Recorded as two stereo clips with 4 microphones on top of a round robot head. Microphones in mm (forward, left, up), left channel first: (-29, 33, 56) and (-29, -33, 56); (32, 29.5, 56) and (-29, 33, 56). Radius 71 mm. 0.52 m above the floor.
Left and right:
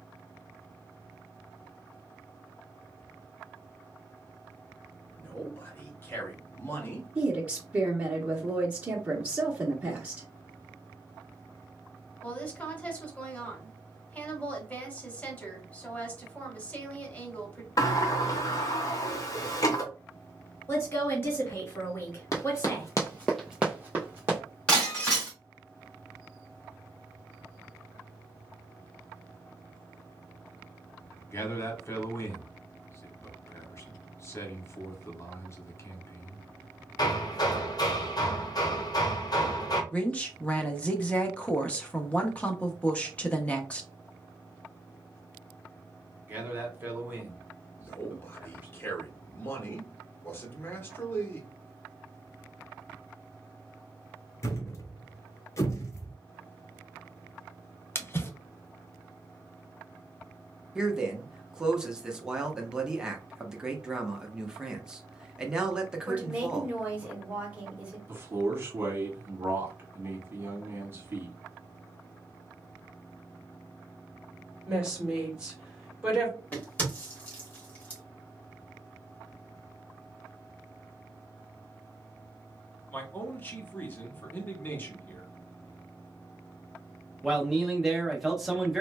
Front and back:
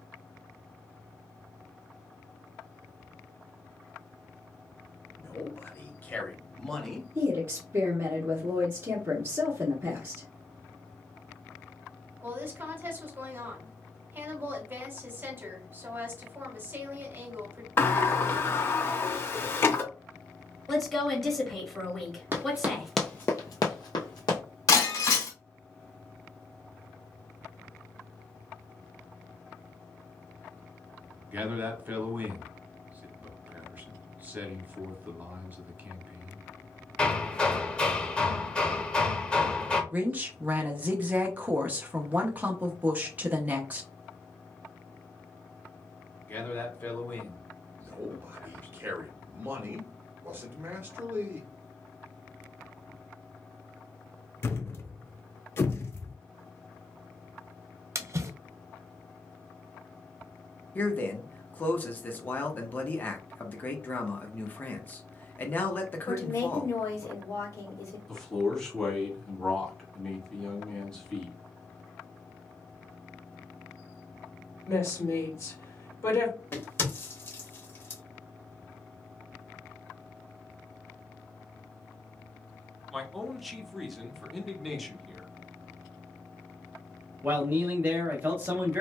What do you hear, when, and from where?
5.2 s a man speaking: 30° left, 2.0 m; by 7.0 s 95° left, 1.2 m
7.2 s a woman speaking: 145° right, 1.0 m
12.2 s a woman speaking: 145° left, 1.5 m
17.8 s a sliding door: 50° left, 0.7 m
20.7 s a woman speaking: 80° left, 1.4 m
22.3 s running footsteps: 130° left, 0.8 m; by 24.4 s 25° right, 1.3 m
24.7 s breaking glass: 15° left, 1.7 m
31.3 s a man speaking: 125° left, 1.3 m
37.0 s hammering: 70° left, 0.9 m
39.9 s a woman speaking: 140° left, 0.7 m
46.3 s a man speaking: 45° right, 1.2 m
47.8 s a man speaking: 130° left, 1.2 m
54.4 s a thud: 45° left, 0.7 m
58.0 s a splash: 140° left, 0.6 m
60.8 s a man speaking: 20° right, 0.9 m
66.1 s a woman speaking: 25° right, 1.6 m
68.1 s a man speaking: 75° right, 1.6 m
74.7 s a woman speaking: 15° right, 2.0 m
76.5 s a crack: 30° left, 1.7 m
82.9 s a man speaking: 85° left, 1.1 m
87.2 s a man speaking: 175° right, 0.7 m